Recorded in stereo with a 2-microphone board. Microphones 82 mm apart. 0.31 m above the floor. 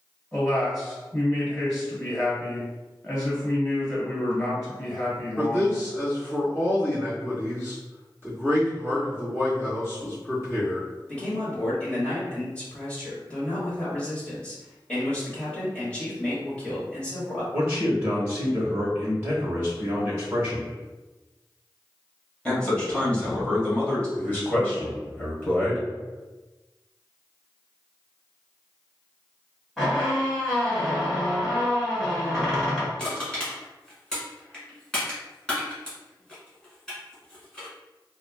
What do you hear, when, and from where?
0.3 s a man speaking: 35° left (ahead or behind), 1.3 m
5.4 s a man speaking: 35° left (ahead or behind), 1.7 m
11.1 s a man speaking: 15° left (ahead or behind), 1.4 m
17.5 s a man speaking: 20° right (ahead or behind), 1.0 m
22.4 s a man speaking: 15° left (ahead or behind), 1.3 m
24.2 s a man speaking: 20° left (ahead or behind), 1.3 m
29.8 s a squeak: 5° left (ahead or behind), 1.5 m
33.0 s crushing: 10° left (ahead or behind), 1.5 m